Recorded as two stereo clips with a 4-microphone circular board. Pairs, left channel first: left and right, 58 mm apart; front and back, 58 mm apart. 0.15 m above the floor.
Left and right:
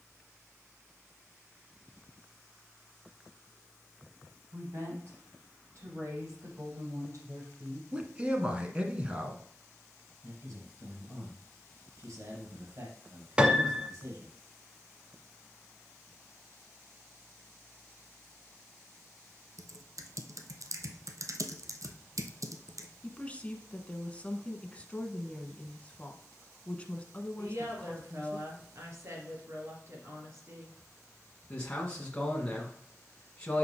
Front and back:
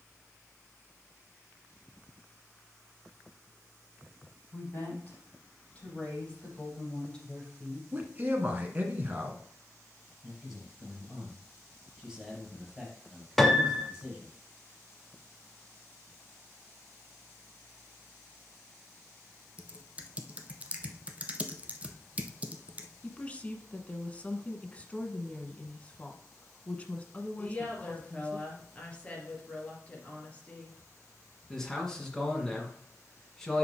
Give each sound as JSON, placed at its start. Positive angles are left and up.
{"t": 4.5, "sound": "a woman speaking", "azimuth_deg": -55, "distance_m": 5.0}
{"t": 7.9, "sound": "a man speaking", "azimuth_deg": -145, "distance_m": 1.6}
{"t": 10.2, "sound": "a man speaking", "azimuth_deg": -105, "distance_m": 3.5}
{"t": 13.4, "sound": "a piano", "azimuth_deg": -75, "distance_m": 1.0}
{"t": 19.6, "sound": "typing on a keyboard", "azimuth_deg": -115, "distance_m": 0.8}
{"t": 23.0, "sound": "a woman speaking", "azimuth_deg": 45, "distance_m": 1.1}
{"t": 27.4, "sound": "a woman speaking", "azimuth_deg": -65, "distance_m": 3.0}
{"t": 31.5, "sound": "a man speaking", "azimuth_deg": 65, "distance_m": 1.4}